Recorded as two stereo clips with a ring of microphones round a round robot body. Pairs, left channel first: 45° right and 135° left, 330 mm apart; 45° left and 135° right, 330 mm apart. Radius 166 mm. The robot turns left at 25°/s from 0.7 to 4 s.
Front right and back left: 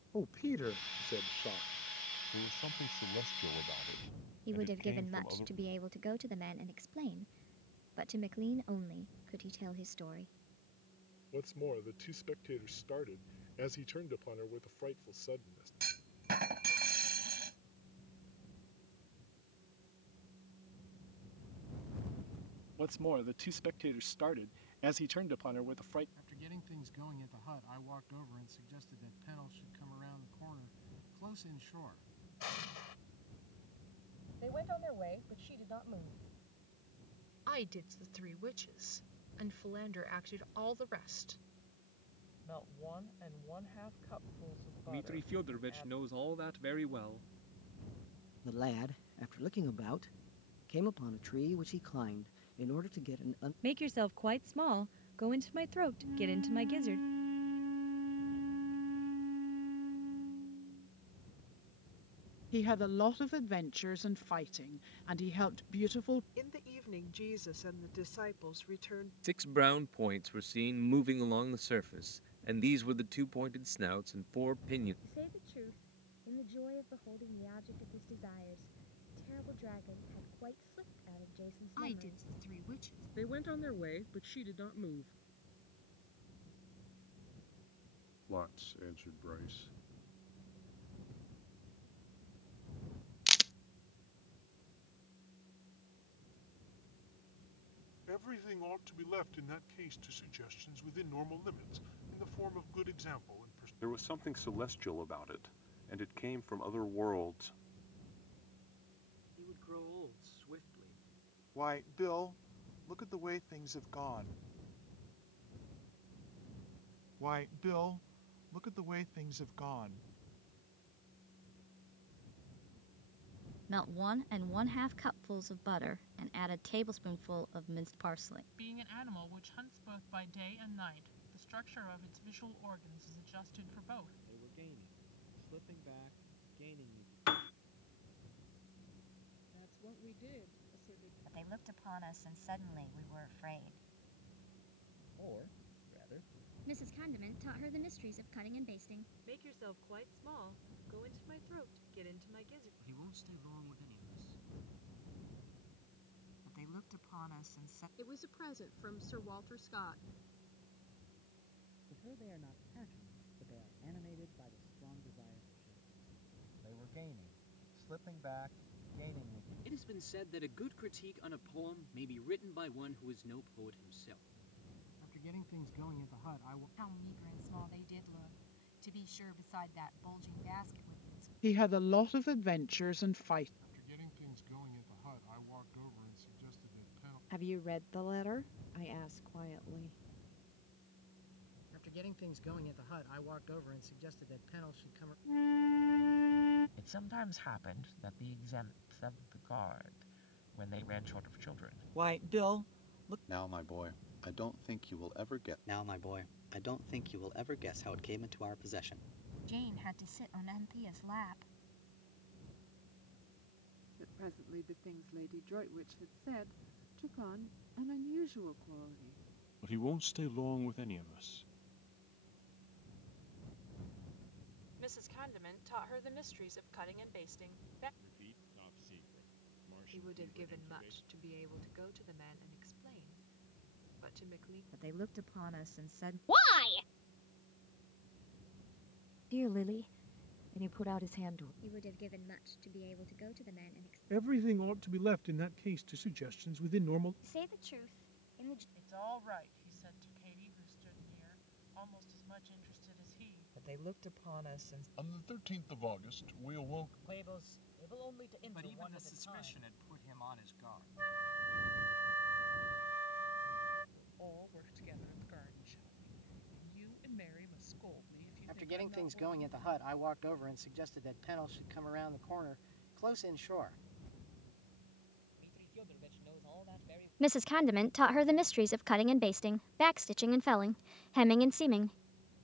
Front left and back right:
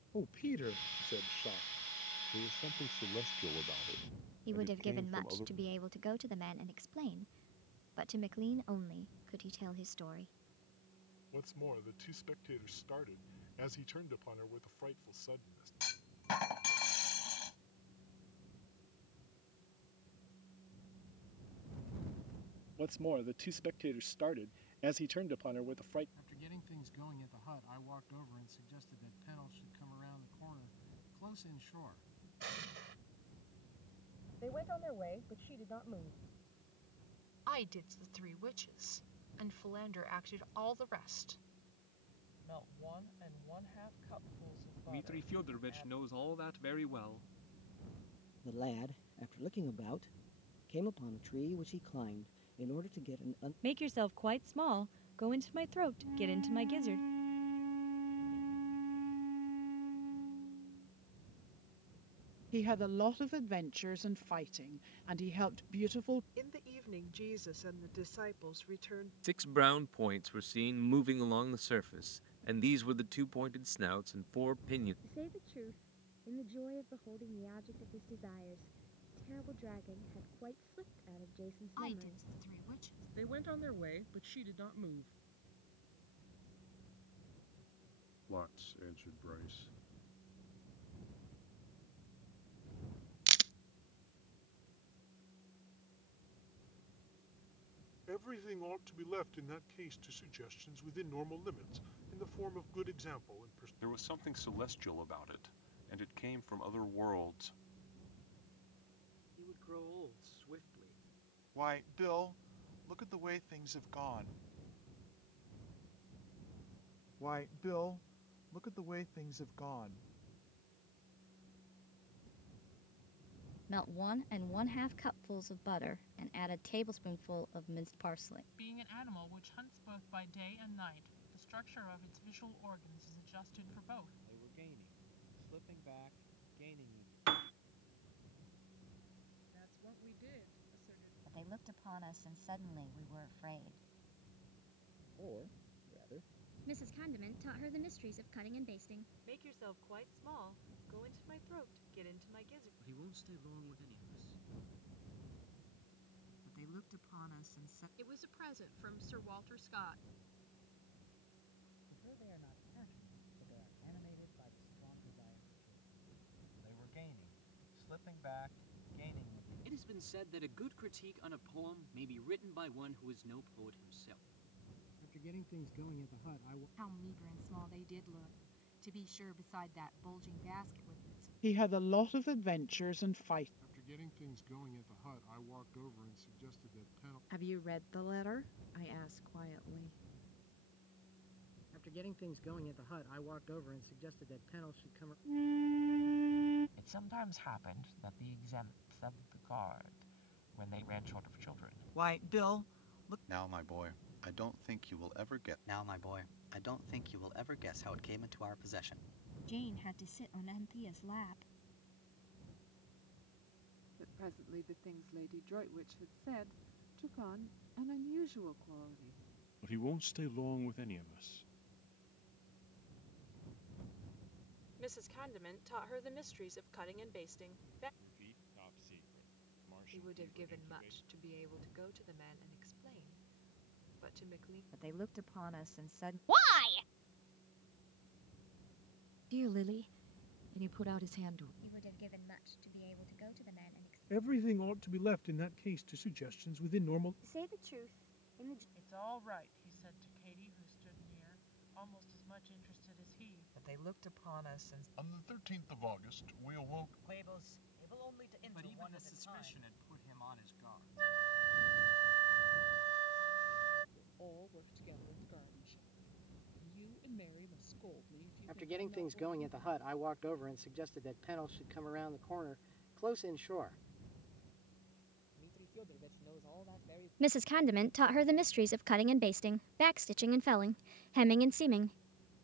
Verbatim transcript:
Oh, Peter, said Shock. There was something celestial about it. He would have given much other... to be able to go to the man and explain, but to McLean only could he tell his story. What's more, the two spectators started as he turned upon her with a frightful suddenness. What's more, the two spectators started as he turned upon her with a fright. After getting things going at the hut, I walked over and suggested that Pennell should come around the corner, close inshore. They went on their way, but she did not move. I did the three witches, and Philander acted all the rest. Melt one and one half cupfuls of butter. Dmitri Fyodorovich knows all that very well. The lad, after looking about, came upon a tree which he climbed in order to get an un- Make yourself quite small, go into my throat, get into my gizzard. He had a lot of adventures and fighting, and he helped beautiful... In the evening, Jesus and the disciples returned. Six brown points were seen moving along the surface, and these were the two pointed snouts and four pinions. To say the truth, in the joy of beholding the object of his desires, the terrible dragon had quite slipped out of Jason's memory. I did the three witches. They went on their way, but she did not move. Lots, answered Bryce. Everything ought to be left in that case to suggestions within normal limits, in the form of good example and pers- There was something celestial about it, and it came from other worlds. He would grow old swiftly. Why, Bill, look at the way things have gone. Why, Bill, look at the way things have gone. Melt one and one half cupfuls of butter and add a tablespoonful of minced parsley. Being an animal which hunts both by day and night, the structure of its visual organs is adjusted for both. They were gaining, slipping back, gaining each other. That's what we did, asserted. But they looked upon us and suddenly we were afraid. Or, rather, Missus Condiment taught her the mysteries of cutting and basting. Make yourself quite small, go into my throat, get into my gizzard. But he won't stay long with any of us. But they looked upon us and said... It was a present from Sir Walter Scott. With her they are not passionate, but they are animated by the strong desire for children. They were gaining, slipping back, gaining each other. It has been said that a good critique on a poem may be written by one who is no poet himself. After getting things going at the hut, I... How meager and small they did look. To be sure, beside that bulging basket with its... He had a lot of adventures and fight. After getting things going at the hut, I walked over and suggested that Pennell... Have you read the letter? I asked quietly. After getting things going at the hut, I walked over and suggested that Pennell should come... It sometimes happened that the exempts of the guard, when they ran short of children... Why, Bill, look... Now, my boy, I don't think you will ever get... Now, my boy, I don't think you will ever guess how it came into our possession. Jane had to sit on Anthea's lap. But presently the things Lady Droitwich had said took on an unusual quality. But he won't stay long with any of us. Missus Condiment taught her the mysteries of cutting and basting. Repeat top secret. Martian he would have given much to be able to go to the man and explain. But to McLean... But they looked upon us and said... Why? Dear Lily. And he put out his hand to her. He would have given much to be able to go to the man and explain. Everything ought to be left in that case to suggestions within normal... To say the truth, in the... It's all right, he said to Katie, who stood near, almost as much interested as he. But they looked upon us and... On the thirteenth of August, we awoke... Huevos, able only to... But even the suspicion had put him on his guard. All work together in the garden, shall we? And you and Mary must scold me if you... After getting things going at the hut, I walked over and suggested that Pennell should come around the corner, close inshore. Dmitri Fyodorovich knows all that very... Missus Condiment taught her the mysteries of cutting and basting, backstitching and felling, hemming and seaming.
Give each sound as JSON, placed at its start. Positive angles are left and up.
{"t": 0.1, "sound": "a man speaking", "azimuth_deg": 25}
{"t": 2.3, "sound": "a man speaking", "azimuth_deg": -15}
{"t": 4.5, "sound": "a woman speaking", "azimuth_deg": -170}
{"t": 11.3, "sound": "a man speaking", "azimuth_deg": 20}
{"t": 15.8, "sound": "a clunk", "azimuth_deg": 70}
{"t": 22.8, "sound": "a man speaking", "azimuth_deg": 160}
{"t": 26.2, "sound": "a man speaking", "azimuth_deg": 90}
{"t": 32.4, "sound": "an explosion", "azimuth_deg": -80}
{"t": 34.4, "sound": "a woman speaking", "azimuth_deg": 130}
{"t": 37.5, "sound": "a woman speaking", "azimuth_deg": -165}
{"t": 42.5, "sound": "a woman speaking", "azimuth_deg": 40}
{"t": 44.9, "sound": "a man speaking", "azimuth_deg": 80}
{"t": 48.4, "sound": "a man speaking", "azimuth_deg": -20}
{"t": 53.6, "sound": "a woman speaking", "azimuth_deg": 175}
{"t": 56.0, "sound": "a flute", "azimuth_deg": -175}
{"t": 62.5, "sound": "a woman speaking", "azimuth_deg": -85}
{"t": 66.4, "sound": "a woman speaking", "azimuth_deg": -85}
{"t": 69.2, "sound": "a man speaking", "azimuth_deg": -175}
{"t": 75.0, "sound": "a woman speaking", "azimuth_deg": -50}
{"t": 81.8, "sound": "a woman speaking", "azimuth_deg": 20}
{"t": 83.2, "sound": "a woman speaking", "azimuth_deg": -105}
{"t": 88.3, "sound": "a man speaking", "azimuth_deg": 0}
{"t": 93.3, "sound": "a crack", "azimuth_deg": -135}
{"t": 98.1, "sound": "a man speaking", "azimuth_deg": -45}
{"t": 103.8, "sound": "a man speaking", "azimuth_deg": 40}
{"t": 109.4, "sound": "a man speaking", "azimuth_deg": 180}
{"t": 111.5, "sound": "a man speaking", "azimuth_deg": -125}
{"t": 117.2, "sound": "a man speaking", "azimuth_deg": 125}
{"t": 123.7, "sound": "a woman speaking", "azimuth_deg": 100}
{"t": 128.6, "sound": "a woman speaking", "azimuth_deg": 90}
{"t": 134.2, "sound": "a man speaking", "azimuth_deg": -175}
{"t": 137.3, "sound": "a piano", "azimuth_deg": -95}
{"t": 139.5, "sound": "a woman speaking", "azimuth_deg": -115}
{"t": 141.2, "sound": "a woman speaking", "azimuth_deg": 150}
{"t": 145.2, "sound": "a man speaking", "azimuth_deg": -55}
{"t": 146.7, "sound": "a woman speaking", "azimuth_deg": 180}
{"t": 149.3, "sound": "a woman speaking", "azimuth_deg": -175}
{"t": 152.8, "sound": "a man speaking", "azimuth_deg": 170}
{"t": 156.4, "sound": "a woman speaking", "azimuth_deg": -10}
{"t": 158.0, "sound": "a woman speaking", "azimuth_deg": -125}
{"t": 161.9, "sound": "a man speaking", "azimuth_deg": 45}
{"t": 166.6, "sound": "a man speaking", "azimuth_deg": 55}
{"t": 169.7, "sound": "a man speaking", "azimuth_deg": -100}
{"t": 175.0, "sound": "a man speaking", "azimuth_deg": -20}
{"t": 176.8, "sound": "a woman speaking", "azimuth_deg": -45}
{"t": 181.4, "sound": "a woman speaking", "azimuth_deg": -5}
{"t": 183.6, "sound": "a man speaking", "azimuth_deg": 135}
{"t": 187.3, "sound": "a woman speaking", "azimuth_deg": 15}
{"t": 191.7, "sound": "a man speaking", "azimuth_deg": -40}
{"t": 195.2, "sound": "a flute", "azimuth_deg": -65}
{"t": 196.8, "sound": "a woman speaking", "azimuth_deg": 10}
{"t": 201.9, "sound": "a man speaking", "azimuth_deg": 65}
{"t": 203.3, "sound": "a man speaking", "azimuth_deg": -120}
{"t": 205.7, "sound": "a man speaking", "azimuth_deg": 25}
{"t": 209.5, "sound": "a woman speaking", "azimuth_deg": 115}
{"t": 214.0, "sound": "a woman speaking", "azimuth_deg": -175}
{"t": 219.6, "sound": "a man speaking", "azimuth_deg": 5}
{"t": 224.8, "sound": "a woman speaking", "azimuth_deg": 135}
{"t": 228.0, "sound": "a man speaking", "azimuth_deg": -175}
{"t": 229.9, "sound": "a woman speaking", "azimuth_deg": 180}
{"t": 234.7, "sound": "a woman speaking", "azimuth_deg": 140}
{"t": 236.3, "sound": "a shout", "azimuth_deg": -120}
{"t": 239.3, "sound": "a woman speaking", "azimuth_deg": -125}
{"t": 241.6, "sound": "a woman speaking", "azimuth_deg": 20}
{"t": 244.1, "sound": "a man speaking", "azimuth_deg": 95}
{"t": 247.2, "sound": "a woman speaking", "azimuth_deg": -55}
{"t": 248.8, "sound": "a woman speaking", "azimuth_deg": 130}
{"t": 253.6, "sound": "a woman speaking", "azimuth_deg": -155}
{"t": 255.0, "sound": "a man speaking", "azimuth_deg": 30}
{"t": 257.1, "sound": "a man speaking", "azimuth_deg": 30}
{"t": 258.5, "sound": "a man speaking", "azimuth_deg": 0}
{"t": 261.0, "sound": "a flute", "azimuth_deg": -140}
{"t": 263.9, "sound": "a woman speaking", "azimuth_deg": -30}
{"t": 268.5, "sound": "a man speaking", "azimuth_deg": 140}
{"t": 275.4, "sound": "a man speaking", "azimuth_deg": 125}
{"t": 277.2, "sound": "a woman speaking", "azimuth_deg": -140}